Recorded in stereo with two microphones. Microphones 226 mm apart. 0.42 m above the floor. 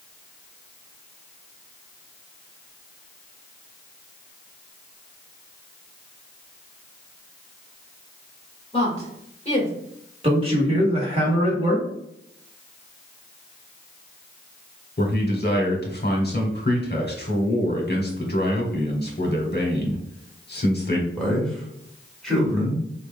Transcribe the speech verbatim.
Want, bir. Don't you hear the hammer at work? For he desired to find some pretext for war against the Dryopians for their bane, since they wife, children,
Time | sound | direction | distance
8.7 | a woman speaking | 30° left (ahead or behind) | 1.6 m
10.2 | a man speaking | 25° right (ahead or behind) | 1.4 m
15.0 | a man speaking | 45° left (ahead or behind) | 1.0 m
21.1 | a man speaking | centre (ahead or behind) | 1.7 m